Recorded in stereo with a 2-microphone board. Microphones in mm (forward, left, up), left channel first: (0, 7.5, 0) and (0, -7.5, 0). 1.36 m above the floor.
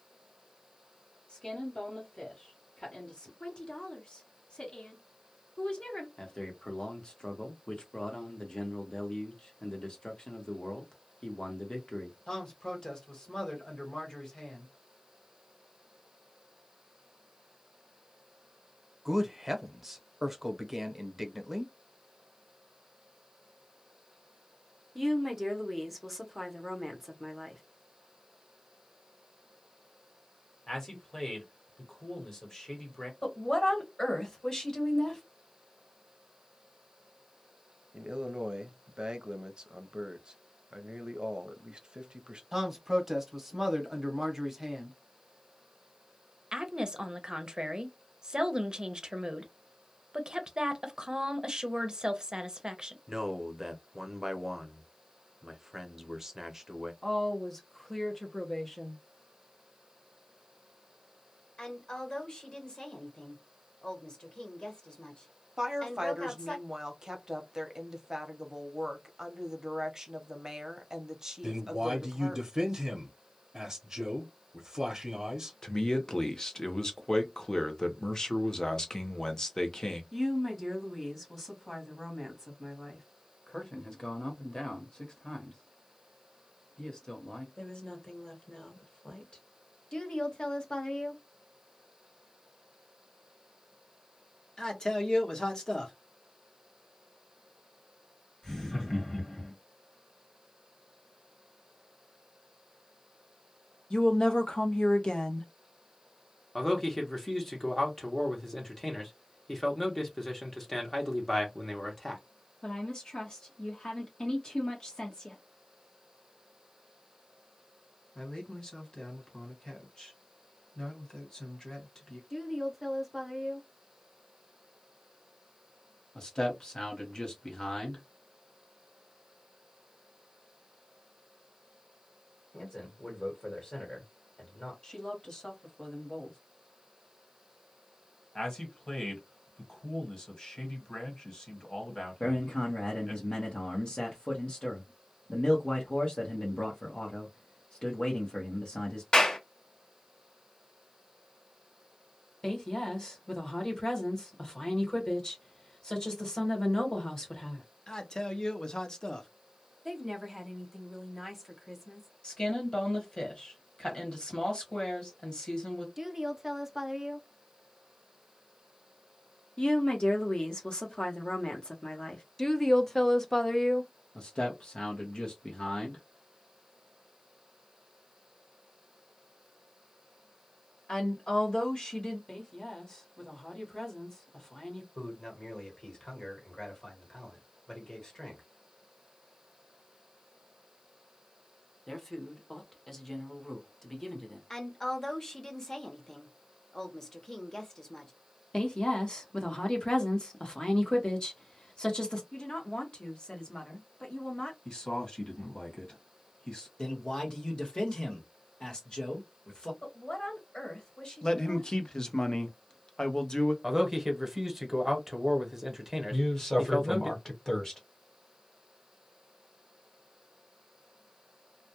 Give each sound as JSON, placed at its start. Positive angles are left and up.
{"t": 1.3, "sound": "a woman speaking", "side_deg": 65, "distance_m": 1.0}
{"t": 3.4, "sound": "a woman speaking", "side_deg": 75, "distance_m": 0.9}
{"t": 6.2, "sound": "a man speaking", "side_deg": 55, "distance_m": 0.9}
{"t": 12.3, "sound": "a man speaking", "side_deg": 50, "distance_m": 1.2}
{"t": 19.1, "sound": "a man speaking", "side_deg": -5, "distance_m": 0.8}
{"t": 24.9, "sound": "a woman speaking", "side_deg": -5, "distance_m": 0.7}
{"t": 30.7, "sound": "a man speaking", "side_deg": 35, "distance_m": 1.2}
{"t": 33.2, "sound": "a woman speaking", "side_deg": 40, "distance_m": 1.3}
{"t": 37.9, "sound": "a man speaking", "side_deg": -65, "distance_m": 0.6}
{"t": 42.5, "sound": "a man speaking", "side_deg": -20, "distance_m": 0.9}
{"t": 46.5, "sound": "a woman speaking", "side_deg": -50, "distance_m": 0.6}
{"t": 53.1, "sound": "a man speaking", "side_deg": -25, "distance_m": 0.7}
{"t": 57.0, "sound": "a woman speaking", "side_deg": 15, "distance_m": 0.5}
{"t": 61.6, "sound": "a woman speaking", "side_deg": 70, "distance_m": 1.2}
{"t": 65.6, "sound": "a woman speaking", "side_deg": -35, "distance_m": 0.7}
{"t": 71.4, "sound": "a man speaking", "side_deg": -25, "distance_m": 0.7}
{"t": 75.6, "sound": "a man speaking", "side_deg": 45, "distance_m": 0.7}
{"t": 80.1, "sound": "a woman speaking", "side_deg": 10, "distance_m": 1.0}
{"t": 83.5, "sound": "a man speaking", "side_deg": 55, "distance_m": 1.0}
{"t": 87.6, "sound": "a woman speaking", "side_deg": 70, "distance_m": 1.1}
{"t": 89.9, "sound": "a woman speaking", "side_deg": 70, "distance_m": 0.7}
{"t": 94.6, "sound": "a man speaking", "side_deg": 50, "distance_m": 1.0}
{"t": 98.4, "sound": "laughter", "side_deg": 40, "distance_m": 1.4}
{"t": 103.9, "sound": "a woman speaking", "side_deg": 65, "distance_m": 0.6}
{"t": 106.5, "sound": "a man speaking", "side_deg": 25, "distance_m": 0.7}
{"t": 112.6, "sound": "a woman speaking", "side_deg": 60, "distance_m": 0.8}
{"t": 118.2, "sound": "a man speaking", "side_deg": 45, "distance_m": 1.3}
{"t": 122.3, "sound": "a woman speaking", "side_deg": 5, "distance_m": 0.7}
{"t": 126.2, "sound": "a man speaking", "side_deg": 50, "distance_m": 1.1}
{"t": 132.5, "sound": "a man speaking", "side_deg": 40, "distance_m": 1.2}
{"t": 134.8, "sound": "a woman speaking", "side_deg": 50, "distance_m": 1.0}
{"t": 138.3, "sound": "a man speaking", "side_deg": 65, "distance_m": 1.3}
{"t": 142.2, "sound": "a man speaking", "side_deg": 80, "distance_m": 0.7}
{"t": 149.1, "sound": "a clap", "side_deg": 70, "distance_m": 0.7}
{"t": 152.4, "sound": "a woman speaking", "side_deg": 45, "distance_m": 1.2}
{"t": 157.9, "sound": "a man speaking", "side_deg": 50, "distance_m": 0.5}
{"t": 159.8, "sound": "a woman speaking", "side_deg": -5, "distance_m": 0.9}
{"t": 162.2, "sound": "a woman speaking", "side_deg": 70, "distance_m": 1.3}
{"t": 166.0, "sound": "a woman speaking", "side_deg": -20, "distance_m": 0.5}
{"t": 169.6, "sound": "a woman speaking", "side_deg": 70, "distance_m": 0.9}
{"t": 172.4, "sound": "a woman speaking", "side_deg": 25, "distance_m": 0.6}
{"t": 174.2, "sound": "a man speaking", "side_deg": 60, "distance_m": 0.6}
{"t": 180.9, "sound": "a woman speaking", "side_deg": 65, "distance_m": 1.0}
{"t": 182.3, "sound": "a woman speaking", "side_deg": 30, "distance_m": 1.0}
{"t": 184.9, "sound": "a man speaking", "side_deg": 40, "distance_m": 1.2}
{"t": 191.9, "sound": "a man speaking", "side_deg": 20, "distance_m": 0.8}
{"t": 194.5, "sound": "a woman speaking", "side_deg": 35, "distance_m": 0.8}
{"t": 198.5, "sound": "a woman speaking", "side_deg": 55, "distance_m": 0.9}
{"t": 202.3, "sound": "a woman speaking", "side_deg": 80, "distance_m": 0.8}
{"t": 204.7, "sound": "a man speaking", "side_deg": 70, "distance_m": 1.4}
{"t": 206.8, "sound": "a man speaking", "side_deg": 60, "distance_m": 1.1}
{"t": 209.8, "sound": "a woman speaking", "side_deg": 65, "distance_m": 1.3}
{"t": 211.2, "sound": "a man speaking", "side_deg": 50, "distance_m": 0.6}
{"t": 213.6, "sound": "a man speaking", "side_deg": -20, "distance_m": 0.8}
{"t": 216.1, "sound": "a man speaking", "side_deg": 35, "distance_m": 1.2}